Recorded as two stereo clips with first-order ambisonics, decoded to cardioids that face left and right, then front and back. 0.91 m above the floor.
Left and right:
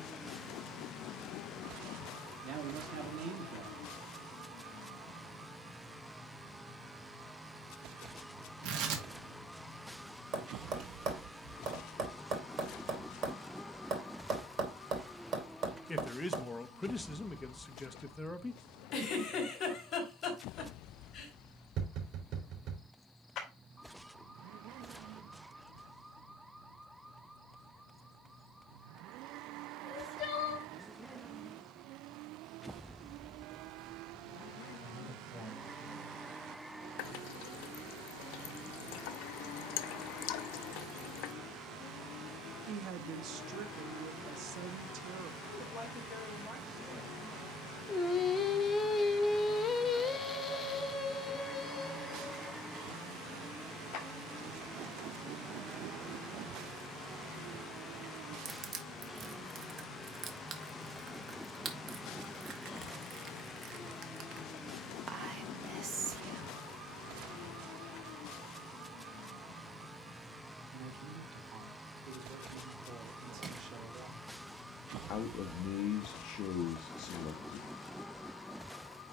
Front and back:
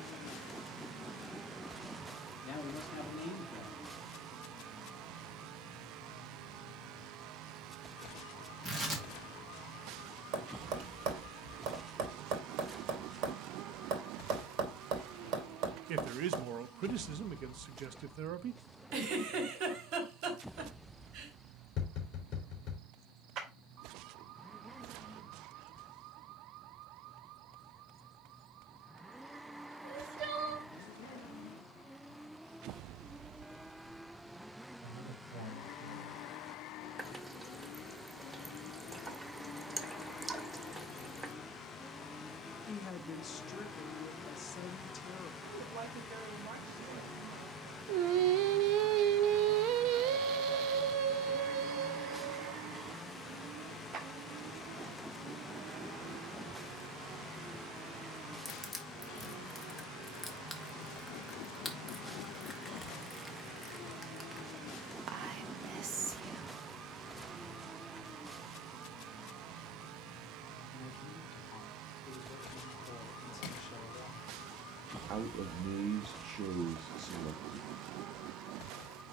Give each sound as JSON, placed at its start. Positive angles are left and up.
{"t": 2.4, "sound": "a man speaking", "azimuth_deg": -65, "distance_m": 1.5}
{"t": 8.6, "sound": "tearing paper", "azimuth_deg": -105, "distance_m": 2.0}
{"t": 10.3, "sound": "tapping", "azimuth_deg": -145, "distance_m": 2.0}
{"t": 15.9, "sound": "a man speaking", "azimuth_deg": 170, "distance_m": 0.6}
{"t": 18.9, "sound": "a giggle", "azimuth_deg": 155, "distance_m": 4.0}
{"t": 21.8, "sound": "tapping", "azimuth_deg": -45, "distance_m": 4.0}
{"t": 23.4, "sound": "a clap", "azimuth_deg": 140, "distance_m": 4.5}
{"t": 29.8, "sound": "crying", "azimuth_deg": 140, "distance_m": 1.9}
{"t": 34.8, "sound": "a man speaking", "azimuth_deg": -175, "distance_m": 2.5}
{"t": 37.0, "sound": "a running tap", "azimuth_deg": 100, "distance_m": 0.6}
{"t": 42.7, "sound": "a woman speaking", "azimuth_deg": -60, "distance_m": 0.8}
{"t": 45.4, "sound": "a woman speaking", "azimuth_deg": 180, "distance_m": 1.8}
{"t": 47.9, "sound": "singing", "azimuth_deg": 160, "distance_m": 0.6}
{"t": 53.9, "sound": "a clap", "azimuth_deg": 120, "distance_m": 2.0}
{"t": 58.5, "sound": "crushing", "azimuth_deg": -85, "distance_m": 1.1}
{"t": 65.1, "sound": "whispering", "azimuth_deg": -145, "distance_m": 0.7}
{"t": 70.7, "sound": "a man speaking", "azimuth_deg": -50, "distance_m": 1.5}
{"t": 73.4, "sound": "crushing", "azimuth_deg": -20, "distance_m": 1.2}
{"t": 75.1, "sound": "a man speaking", "azimuth_deg": 130, "distance_m": 0.7}